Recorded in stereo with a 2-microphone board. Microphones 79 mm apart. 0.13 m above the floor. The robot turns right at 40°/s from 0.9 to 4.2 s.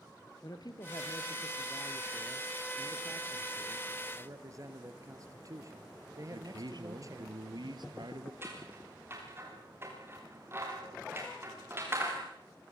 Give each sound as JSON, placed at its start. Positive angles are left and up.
{"t": 0.4, "sound": "a man speaking", "azimuth_deg": 100, "distance_m": 2.5}
{"t": 6.3, "sound": "a man speaking", "side_deg": -60, "distance_m": 2.5}
{"t": 8.4, "sound": "scissors", "side_deg": -30, "distance_m": 8.0}